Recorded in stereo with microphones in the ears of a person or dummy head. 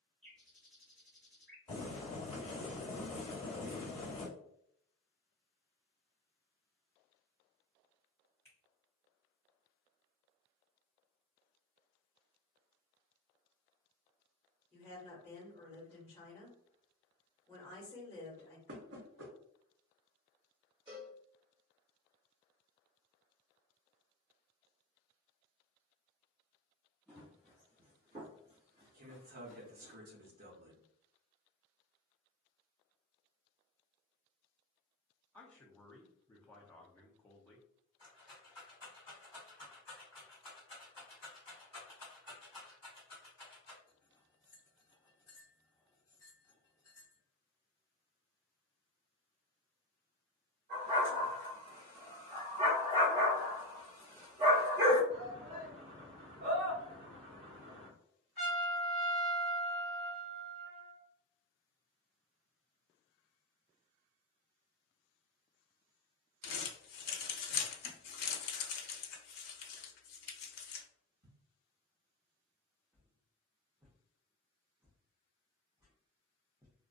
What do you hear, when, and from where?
0.2 s a bird: centre (ahead or behind), 1.3 m
1.7 s boiling: 25° left (ahead or behind), 1.8 m
8.4 s a finger snap: 15° left (ahead or behind), 1.9 m
14.7 s a woman speaking: 15° left (ahead or behind), 1.4 m
18.7 s knocking: 50° right (ahead or behind), 0.6 m
20.9 s a cowbell: 20° right (ahead or behind), 0.6 m
27.1 s running footsteps: centre (ahead or behind), 1.8 m; by 29.9 s 30° right (ahead or behind), 1.9 m
28.9 s a man speaking: 45° right (ahead or behind), 0.9 m
35.4 s a man speaking: 10° left (ahead or behind), 0.7 m
38.0 s a rattle: 15° left (ahead or behind), 1.8 m
43.9 s cutlery clinking: 20° left (ahead or behind), 0.8 m
50.7 s a dog barking: 25° right (ahead or behind), 1.3 m
55.1 s a shout: 35° right (ahead or behind), 0.8 m
58.4 s a trumpet: 40° left (ahead or behind), 1.3 m
66.4 s crumpling: 80° left, 0.8 m
71.2 s a thud: 20° right (ahead or behind), 1.1 m
72.9 s a whoosh: 10° right (ahead or behind), 0.8 m